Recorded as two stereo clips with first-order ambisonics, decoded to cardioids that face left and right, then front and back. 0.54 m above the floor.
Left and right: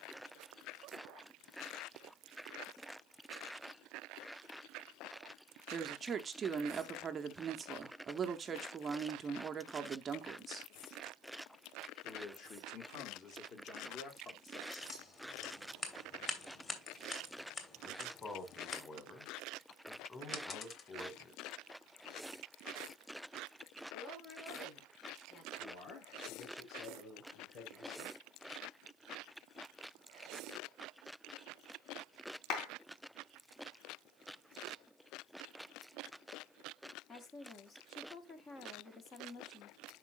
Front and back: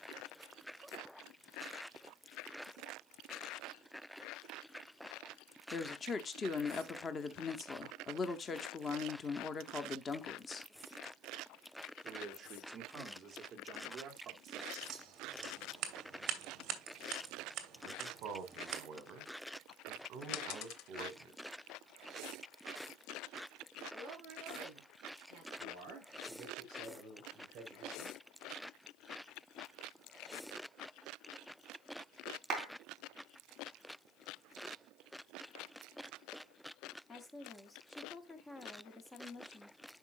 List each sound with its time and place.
5.7 s a woman speaking: 45° right, 0.7 m
12.0 s a man speaking: 125° left, 1.6 m
14.7 s scissors: 155° left, 1.5 m
17.8 s a man speaking: 160° left, 1.9 m
20.3 s a dropped coin: 25° left, 0.8 m
23.9 s a woman speaking: 140° left, 6 m
25.6 s a man speaking: 130° left, 6 m
32.5 s a clap: 120° left, 4 m
37.1 s a woman speaking: 65° left, 1.2 m